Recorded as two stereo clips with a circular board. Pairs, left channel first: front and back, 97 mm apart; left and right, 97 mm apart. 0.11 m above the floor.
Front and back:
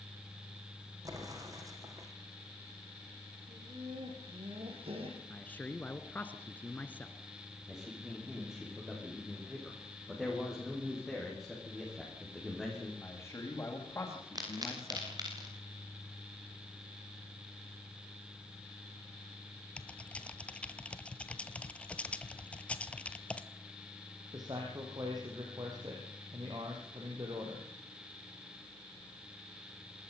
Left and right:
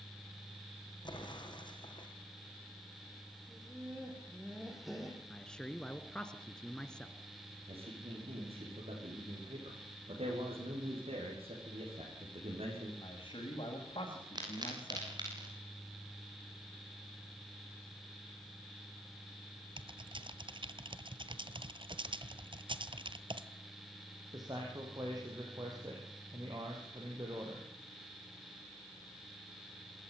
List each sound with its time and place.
1.0 s an explosion: 125° left, 5 m
3.5 s laughter: straight behind, 6.5 m
5.3 s a man speaking: 30° left, 1.6 m
7.7 s a man speaking: 95° right, 7.5 m
13.0 s a man speaking: 60° left, 9.5 m
14.3 s a pop: 135° right, 9 m
19.8 s typing on a keyboard: 75° right, 1.0 m
24.3 s a man speaking: 135° right, 5.5 m